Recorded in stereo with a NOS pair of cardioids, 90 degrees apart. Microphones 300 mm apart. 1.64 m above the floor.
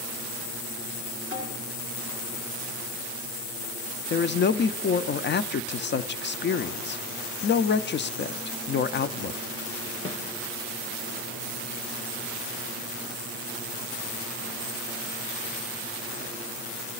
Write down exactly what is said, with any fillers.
There is no before or after to such experience, no retrospect nor outlook.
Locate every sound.
1.3 s a snare drum: 55° left, 4 m
4.1 s a man speaking: 40° left, 0.5 m
10.1 s a snare drum: 20° left, 0.9 m